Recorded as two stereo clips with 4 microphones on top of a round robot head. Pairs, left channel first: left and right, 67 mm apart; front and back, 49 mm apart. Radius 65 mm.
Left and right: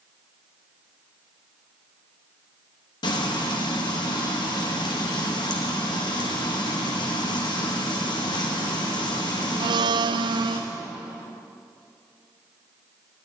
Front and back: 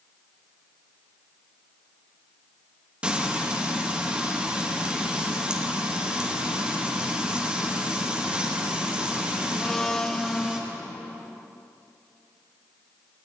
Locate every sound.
3.0 s frying: 110° left, 3.5 m
9.6 s a blender: 80° right, 0.7 m